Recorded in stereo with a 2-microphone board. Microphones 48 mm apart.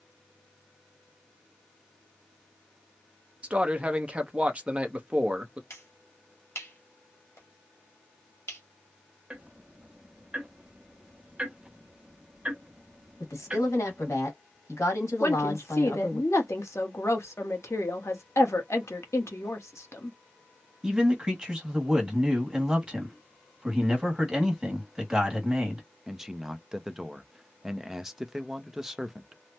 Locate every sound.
3.4 s a man speaking: 25° right (ahead or behind), 0.8 m
5.7 s a finger snap: 70° left (ahead or behind), 1.5 m
9.3 s ticking: 25° right (ahead or behind), 0.7 m
13.2 s a woman speaking: 85° left, 1.7 m
15.2 s a woman speaking: 70° left (ahead or behind), 1.0 m
20.8 s a man speaking: 20° right (ahead or behind), 1.7 m
26.1 s a man speaking: 10° right (ahead or behind), 0.5 m